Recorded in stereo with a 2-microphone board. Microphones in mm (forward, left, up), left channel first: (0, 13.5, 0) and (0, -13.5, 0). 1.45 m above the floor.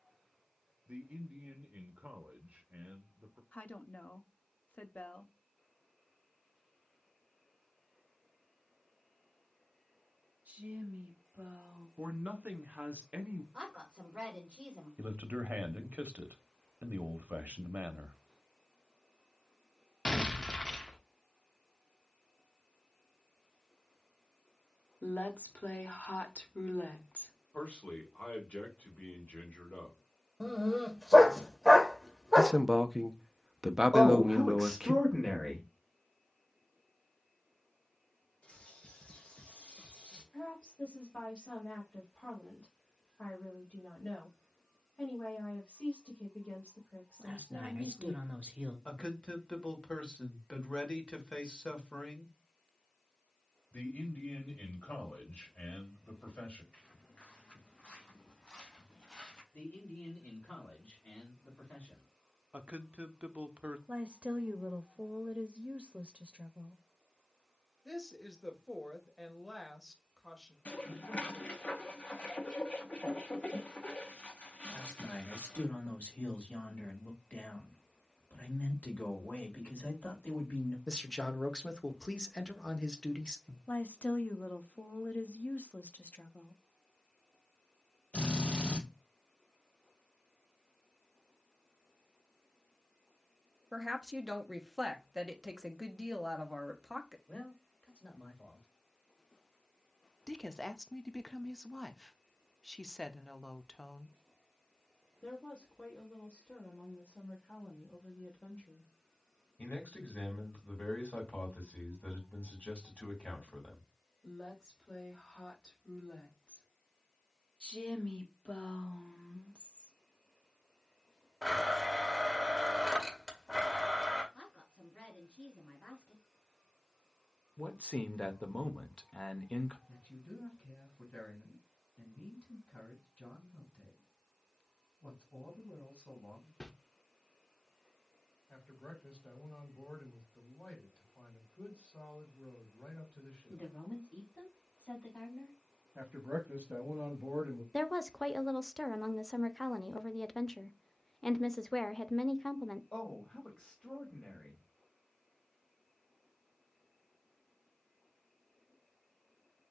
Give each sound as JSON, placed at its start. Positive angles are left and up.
{"t": 0.9, "sound": "a man speaking", "side_deg": -75, "distance_m": 0.8}
{"t": 3.5, "sound": "a woman speaking", "side_deg": 80, "distance_m": 0.7}
{"t": 10.4, "sound": "a woman speaking", "side_deg": -80, "distance_m": 1.1}
{"t": 12.0, "sound": "a man speaking", "side_deg": -70, "distance_m": 0.8}
{"t": 13.5, "sound": "a woman speaking", "side_deg": -55, "distance_m": 2.0}
{"t": 15.0, "sound": "a man speaking", "side_deg": -80, "distance_m": 0.7}
{"t": 20.1, "sound": "an explosion", "side_deg": 30, "distance_m": 0.6}
{"t": 25.0, "sound": "a woman speaking", "side_deg": 75, "distance_m": 1.1}
{"t": 27.5, "sound": "a man speaking", "side_deg": 85, "distance_m": 1.8}
{"t": 30.4, "sound": "a dog barking", "side_deg": 0, "distance_m": 1.3}
{"t": 32.4, "sound": "a man speaking", "side_deg": -20, "distance_m": 0.6}
{"t": 33.9, "sound": "a man speaking", "side_deg": 5, "distance_m": 1.3}
{"t": 38.4, "sound": "a bird", "side_deg": 55, "distance_m": 3.5}
{"t": 40.3, "sound": "a woman speaking", "side_deg": 85, "distance_m": 1.9}
{"t": 47.2, "sound": "a man speaking", "side_deg": -55, "distance_m": 1.0}
{"t": 48.9, "sound": "a man speaking", "side_deg": 35, "distance_m": 1.3}
{"t": 53.7, "sound": "a man speaking", "side_deg": 80, "distance_m": 2.5}
{"t": 56.7, "sound": "footsteps", "side_deg": 55, "distance_m": 4.0}
{"t": 59.5, "sound": "a man speaking", "side_deg": 80, "distance_m": 3.5}
{"t": 62.5, "sound": "a man speaking", "side_deg": -55, "distance_m": 0.6}
{"t": 63.9, "sound": "a woman speaking", "side_deg": -50, "distance_m": 0.5}
{"t": 67.8, "sound": "a woman speaking", "side_deg": 5, "distance_m": 1.3}
{"t": 70.7, "sound": "dishes clattering", "side_deg": 60, "distance_m": 0.8}
{"t": 74.6, "sound": "a man speaking", "side_deg": 75, "distance_m": 1.9}
{"t": 80.9, "sound": "a man speaking", "side_deg": 25, "distance_m": 0.9}
{"t": 83.7, "sound": "a woman speaking", "side_deg": 80, "distance_m": 0.7}
{"t": 88.1, "sound": "a drill", "side_deg": 80, "distance_m": 3.5}
{"t": 93.7, "sound": "a woman speaking", "side_deg": -25, "distance_m": 0.9}
{"t": 97.3, "sound": "a man speaking", "side_deg": 65, "distance_m": 2.0}
{"t": 100.3, "sound": "a woman speaking", "side_deg": 20, "distance_m": 0.5}
{"t": 105.2, "sound": "a woman speaking", "side_deg": 75, "distance_m": 1.2}
{"t": 109.6, "sound": "a man speaking", "side_deg": 75, "distance_m": 2.5}
{"t": 114.2, "sound": "a woman speaking", "side_deg": 65, "distance_m": 2.0}
{"t": 117.6, "sound": "a woman speaking", "side_deg": 50, "distance_m": 1.2}
{"t": 121.4, "sound": "a blender", "side_deg": 5, "distance_m": 1.6}
{"t": 124.3, "sound": "a woman speaking", "side_deg": 55, "distance_m": 3.0}
{"t": 127.6, "sound": "a man speaking", "side_deg": 45, "distance_m": 0.8}
{"t": 129.9, "sound": "a man speaking", "side_deg": 65, "distance_m": 3.0}
{"t": 136.6, "sound": "a whoosh", "side_deg": 30, "distance_m": 0.5}
{"t": 138.5, "sound": "a man speaking", "side_deg": 85, "distance_m": 3.5}
{"t": 143.5, "sound": "a woman speaking", "side_deg": 80, "distance_m": 3.0}
{"t": 145.9, "sound": "a man speaking", "side_deg": -70, "distance_m": 0.9}
{"t": 147.7, "sound": "a woman speaking", "side_deg": 20, "distance_m": 0.5}
{"t": 152.9, "sound": "a man speaking", "side_deg": 50, "distance_m": 1.9}